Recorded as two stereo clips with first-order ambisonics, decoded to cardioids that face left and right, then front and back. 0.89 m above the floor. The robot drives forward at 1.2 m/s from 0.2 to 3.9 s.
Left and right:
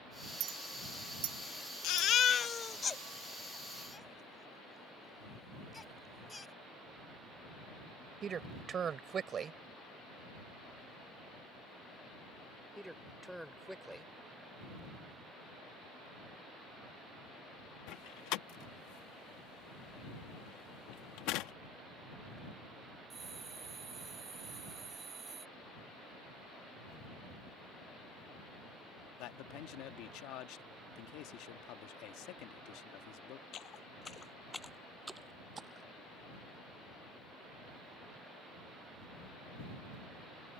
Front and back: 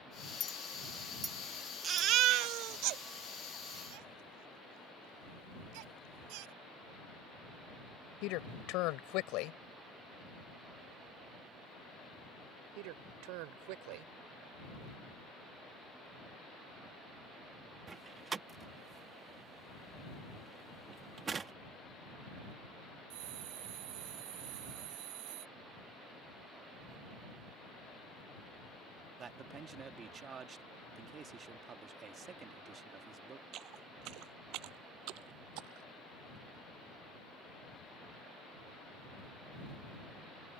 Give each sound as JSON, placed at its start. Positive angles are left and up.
{"t": 0.4, "sound": "a clink", "azimuth_deg": -50}
{"t": 1.8, "sound": "a baby crying", "azimuth_deg": 115}
{"t": 8.2, "sound": "a man speaking", "azimuth_deg": -25}
{"t": 12.8, "sound": "a man speaking", "azimuth_deg": 180}
{"t": 17.9, "sound": "a door slam", "azimuth_deg": 110}
{"t": 23.1, "sound": "a bell", "azimuth_deg": -160}
{"t": 29.2, "sound": "a man speaking", "azimuth_deg": 120}
{"t": 33.5, "sound": "footsteps", "azimuth_deg": 140}